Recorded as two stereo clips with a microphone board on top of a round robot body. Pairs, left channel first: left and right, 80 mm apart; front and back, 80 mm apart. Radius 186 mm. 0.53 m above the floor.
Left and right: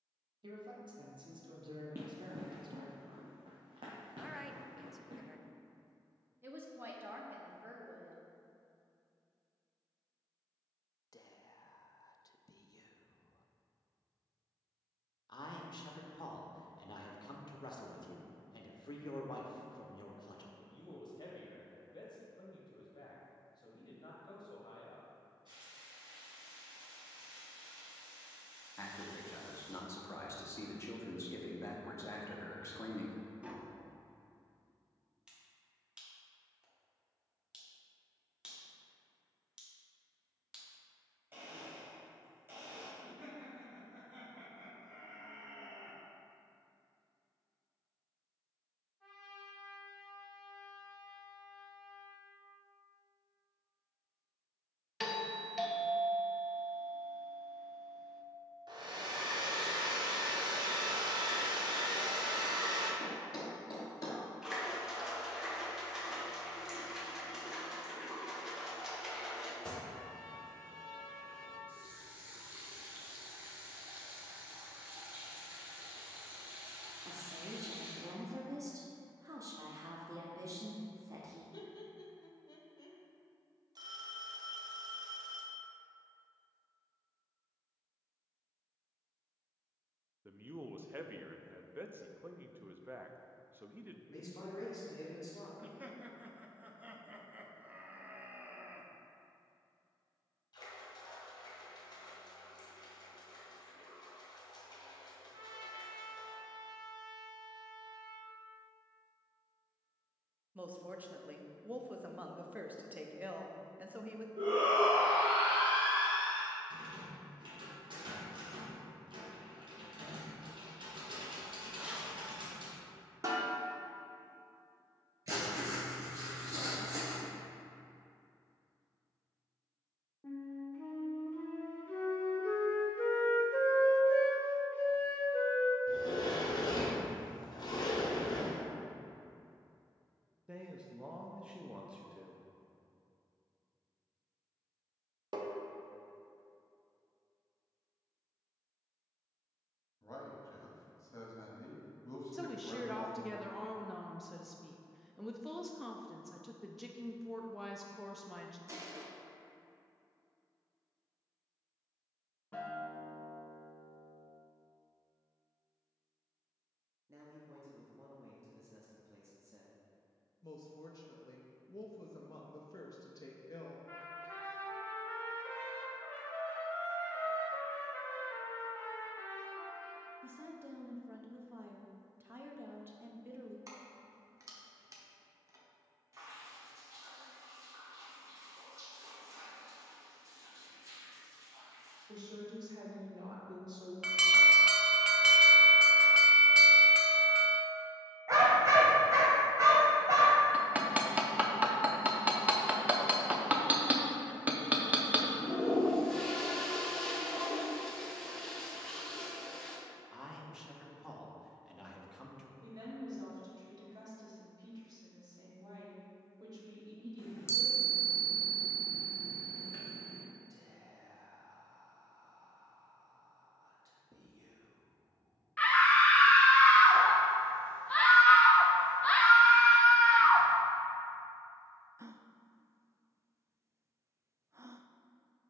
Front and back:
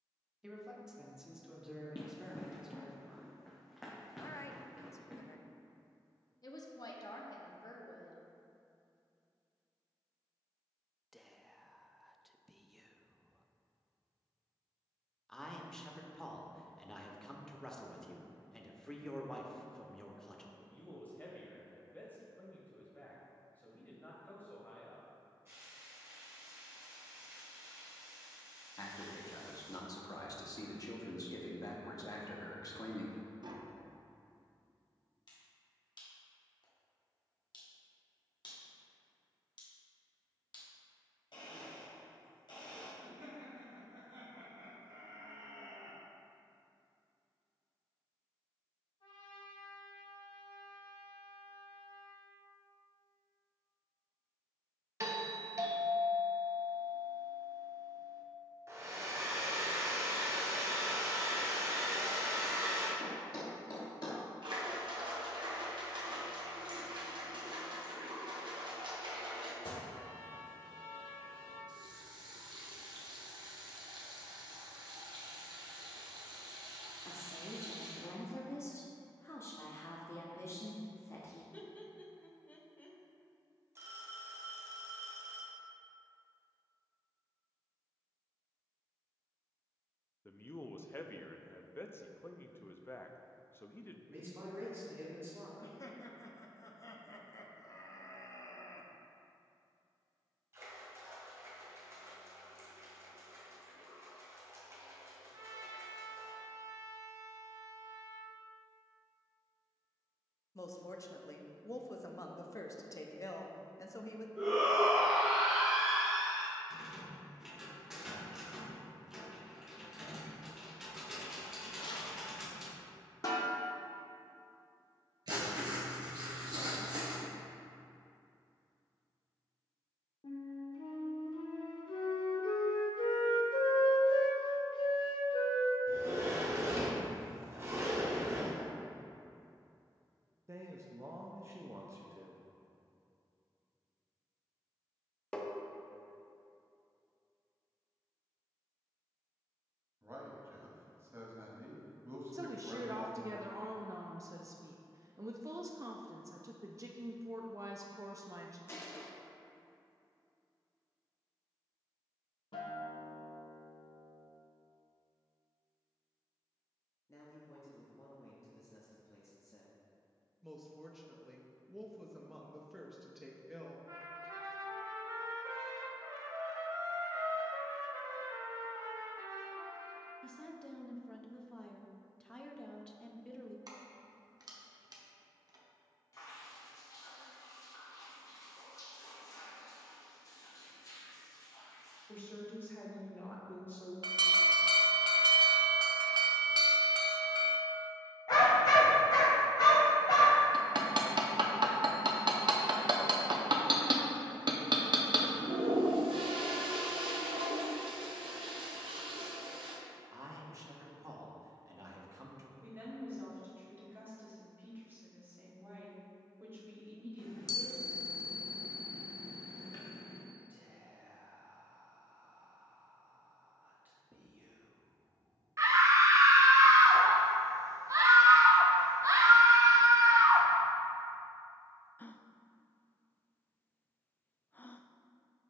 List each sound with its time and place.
0.4 s a man speaking: 95° right, 1.6 m
1.9 s running footsteps: 25° right, 0.6 m; by 5.2 s 95° right, 2.5 m
4.2 s a woman speaking: 5° right, 0.7 m
6.4 s a woman speaking: 30° right, 1.2 m
11.1 s whispering: 95° left, 0.8 m
15.3 s a man speaking: 85° left, 1.2 m
20.6 s a man speaking: 70° left, 1.4 m
25.4 s frying: 120° right, 2 m
28.8 s a man speaking: 40° left, 1.3 m
33.4 s tapping: 165° right, 0.9 m
35.3 s a finger snap: 10° right, 1.9 m
41.3 s a blender: 25° right, 2.5 m
43.0 s laughter: 155° right, 2.5 m
49.0 s a trumpet: straight ahead, 2.5 m
55.0 s a doorbell: straight behind, 1.2 m
58.7 s a hair dryer: 120° right, 1.0 m
63.0 s a thud: 40° left, 1.2 m
64.4 s a splash: 175° right, 1.6 m
69.6 s an alarm: 10° left, 2.5 m
71.7 s a running tap: 160° right, 1.5 m
77.0 s a woman speaking: 50° right, 1.0 m
81.5 s laughter: 70° left, 1.4 m
83.8 s a phone ringing: 125° right, 1.2 m
90.2 s a man speaking: 40° right, 0.7 m
94.1 s a man speaking: 125° left, 1.7 m
95.6 s laughter: 25° right, 1.1 m
100.5 s a splash: 125° left, 1.4 m
105.3 s a trumpet: 130° right, 0.5 m
110.5 s a woman speaking: 25° right, 0.9 m
114.4 s a shout: 100° right, 2.5 m
116.7 s a rattle: 95° right, 1.8 m
121.8 s keys jangling: 15° right, 0.9 m
123.2 s a snare drum: 40° right, 1.4 m
125.3 s writing: 140° right, 2.5 m
130.2 s a flute: 20° left, 0.7 m
135.9 s a sliding door: 125° left, 1.1 m
140.5 s a man speaking: 160° right, 0.8 m
145.3 s tapping: 75° right, 1.1 m
150.0 s a man speaking: 130° left, 1.8 m
152.3 s a woman speaking: straight behind, 0.7 m
158.7 s crushing: 50° right, 1.4 m
162.5 s a guitar: 20° left, 0.6 m
167.1 s a man speaking: 40° right, 1.2 m
170.4 s a woman speaking: 95° left, 0.9 m
173.9 s a trumpet: 145° left, 1.3 m
180.2 s a woman speaking: 70° right, 1.1 m
183.7 s keys jangling: 140° right, 1.0 m
186.1 s dripping: 45° right, 1.6 m
192.1 s a woman speaking: 65° right, 1.7 m
194.0 s an alarm: 170° right, 0.8 m
198.3 s a dog barking: 40° right, 0.7 m
200.5 s hammering: 160° right, 0.8 m
205.3 s a toilet flushing: 175° left, 0.6 m
210.1 s a man speaking: 170° right, 1.6 m
212.6 s a woman speaking: 120° right, 2.5 m
217.2 s a chime: 35° left, 1.2 m
220.5 s whispering: 115° right, 1.7 m
225.6 s a scream: 155° left, 0.7 m
232.0 s a gasp: 55° right, 0.5 m